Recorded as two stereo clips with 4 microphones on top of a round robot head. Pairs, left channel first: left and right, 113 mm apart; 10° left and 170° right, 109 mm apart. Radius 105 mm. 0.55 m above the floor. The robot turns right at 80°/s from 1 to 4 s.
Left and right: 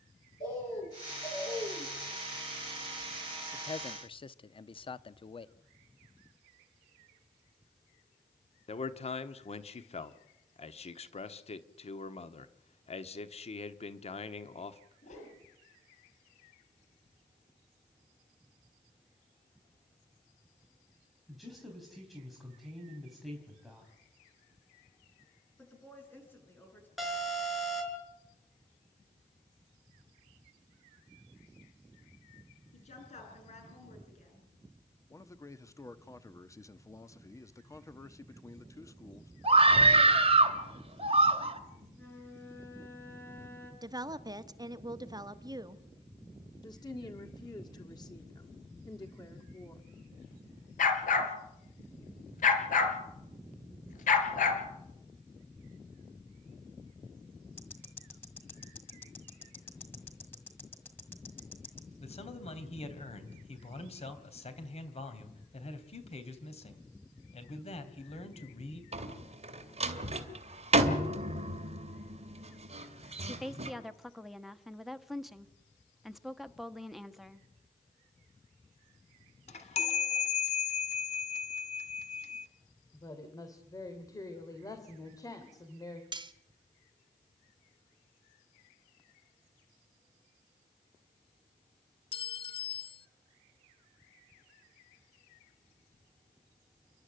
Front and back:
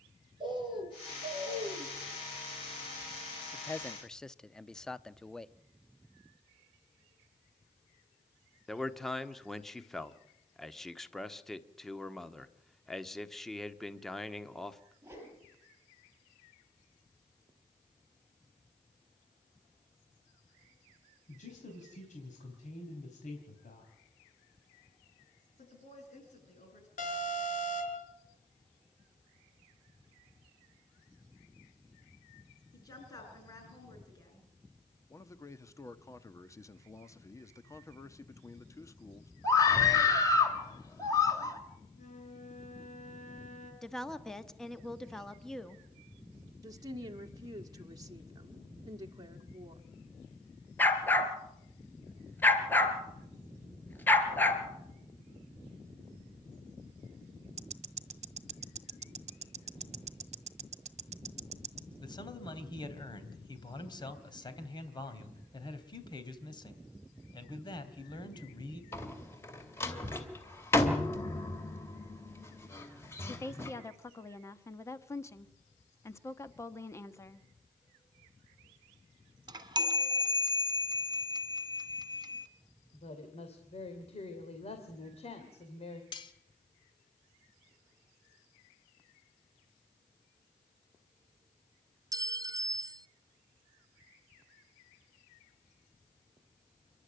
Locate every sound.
0.4 s a bird: 140° left, 8.5 m; by 1.9 s 145° right, 8.5 m
3.5 s a man speaking: 55° left, 0.8 m; by 5.5 s 90° left, 0.8 m
8.7 s a man speaking: 95° left, 1.3 m
15.0 s a whoosh: 120° left, 7.5 m
21.3 s a woman speaking: straight ahead, 4.5 m
25.6 s a woman speaking: 20° left, 9.5 m
27.0 s an alarm: straight ahead, 5 m
32.7 s a woman speaking: 65° left, 7.5 m
35.1 s a man speaking: 50° left, 1.2 m
39.4 s a scream: 55° right, 3.5 m
41.9 s a flute: 20° left, 9 m
43.8 s a woman speaking: 75° right, 1.3 m
46.6 s a woman speaking: 140° left, 1.6 m
50.8 s a dog barking: 85° left, 2.5 m
57.6 s ticking: 165° left, 1.4 m
62.0 s a man speaking: 60° left, 3 m
68.9 s a door slam: 60° right, 2.5 m
73.3 s a woman speaking: 5° right, 1.2 m
79.5 s a chime: 135° left, 1.3 m
82.9 s a woman speaking: 30° left, 2.5 m
86.1 s cutlery clinking: 40° right, 1.3 m
92.1 s a clink: 130° left, 0.9 m